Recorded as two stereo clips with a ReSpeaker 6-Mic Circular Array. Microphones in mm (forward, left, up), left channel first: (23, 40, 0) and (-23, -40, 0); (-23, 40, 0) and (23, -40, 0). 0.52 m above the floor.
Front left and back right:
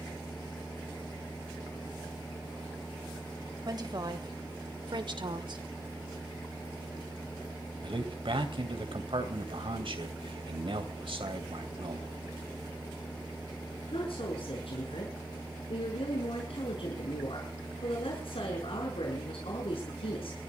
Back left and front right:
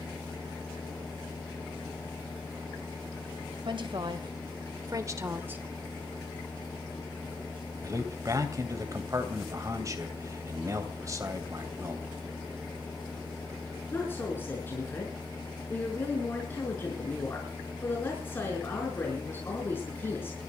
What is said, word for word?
twenty-five. French tart. I leaped back into the compartment of the Han ship and knelt beside my gnome. Not so, said Jennifer. We were really more intelligent than you are, for the left side of our brain was always the keenest.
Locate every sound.
3.6 s a woman speaking: 80° right, 2 m; by 5.7 s 130° right, 1.3 m
7.8 s a man speaking: 110° right, 2.5 m
13.9 s a woman speaking: 50° left, 6 m